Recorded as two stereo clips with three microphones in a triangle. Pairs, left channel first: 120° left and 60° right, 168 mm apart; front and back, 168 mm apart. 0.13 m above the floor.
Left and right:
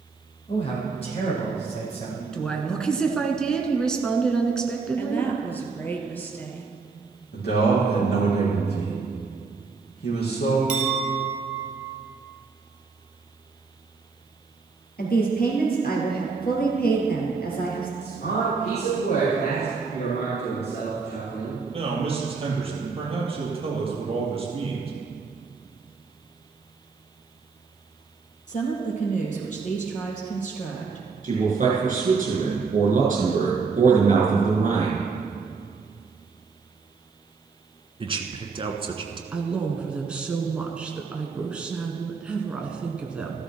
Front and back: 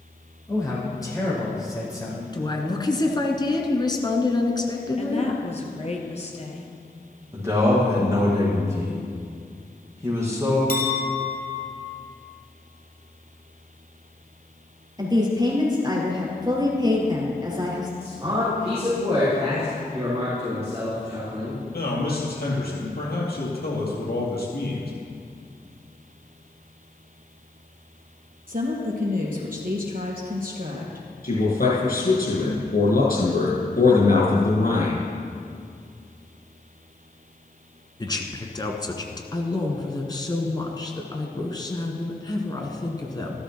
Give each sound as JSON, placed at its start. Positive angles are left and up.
{"t": 0.5, "sound": "a man speaking", "azimuth_deg": 70, "distance_m": 5.0}
{"t": 2.3, "sound": "a woman speaking", "azimuth_deg": 40, "distance_m": 1.4}
{"t": 5.0, "sound": "a woman speaking", "azimuth_deg": 40, "distance_m": 2.0}
{"t": 7.3, "sound": "a man speaking", "azimuth_deg": 110, "distance_m": 5.5}
{"t": 10.7, "sound": "a clink", "azimuth_deg": -20, "distance_m": 2.5}
{"t": 15.0, "sound": "a woman speaking", "azimuth_deg": 120, "distance_m": 3.5}
{"t": 18.0, "sound": "a man speaking", "azimuth_deg": 105, "distance_m": 5.5}
{"t": 21.7, "sound": "a man speaking", "azimuth_deg": -5, "distance_m": 3.5}
{"t": 28.5, "sound": "a woman speaking", "azimuth_deg": 160, "distance_m": 3.0}
{"t": 31.2, "sound": "a man speaking", "azimuth_deg": -20, "distance_m": 5.5}
{"t": 38.0, "sound": "a man speaking", "azimuth_deg": -40, "distance_m": 1.2}
{"t": 39.3, "sound": "a man speaking", "azimuth_deg": 15, "distance_m": 1.6}